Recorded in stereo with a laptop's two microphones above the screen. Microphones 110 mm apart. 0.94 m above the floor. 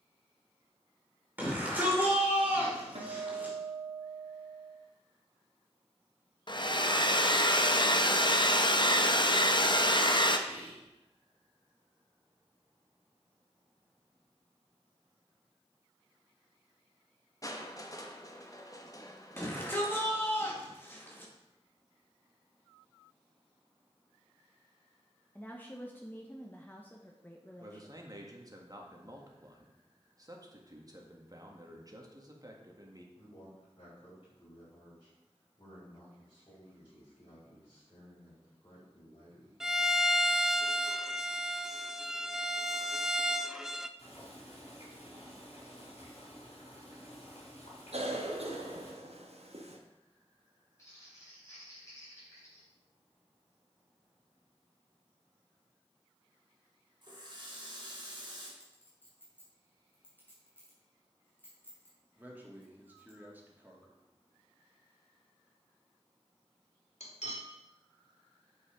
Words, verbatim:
Now she was to meet him in the house of her great relation. Where the same agents have not been multiplied, substitutes have been found that are just as effective in meeting. We walked back up to the Red Arch, where a knot of soldiers was gathered, staring at the brightly lighted. Eventually, his curiosity conquered.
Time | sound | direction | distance
1.4 | a shout | 15° right (ahead or behind) | 2.5 m
3.0 | a guitar | 75° right (ahead or behind) | 2.0 m
6.5 | a hair dryer | 45° left (ahead or behind) | 0.7 m
10.5 | whispering | 50° left (ahead or behind) | 3 m
17.4 | crushing | 30° left (ahead or behind) | 1.1 m
19.4 | a shout | 20° left (ahead or behind) | 1.8 m
25.4 | a woman speaking | 15° left (ahead or behind) | 0.9 m
27.6 | a man speaking | 35° right (ahead or behind) | 1.6 m
33.1 | a man speaking | 45° left (ahead or behind) | 5 m
39.6 | a violin | 5° right (ahead or behind) | 0.5 m
44.0 | boiling | 65° left (ahead or behind) | 5 m
47.9 | a cough | 70° right (ahead or behind) | 1.4 m
50.8 | crumpling | 25° left (ahead or behind) | 4 m
57.0 | a running tap | 45° right (ahead or behind) | 1.8 m
58.6 | a clink | 15° left (ahead or behind) | 3 m
62.2 | a man speaking | 15° right (ahead or behind) | 2.5 m
67.0 | cutlery clinking | 80° left | 1.4 m